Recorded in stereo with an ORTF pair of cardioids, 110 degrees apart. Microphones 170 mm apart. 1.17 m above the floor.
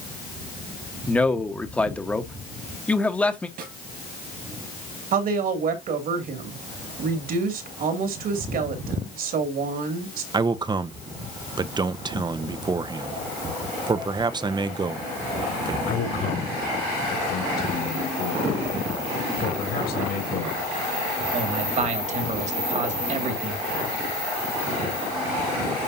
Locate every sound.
1.1 s a man speaking: 5° left, 1.3 m
3.6 s a snare drum: 70° right, 3.5 m
5.1 s a woman speaking: 60° right, 2.5 m
10.3 s a man speaking: 25° right, 0.9 m
15.9 s a man speaking: 65° left, 4.5 m
21.3 s a man speaking: 45° right, 2 m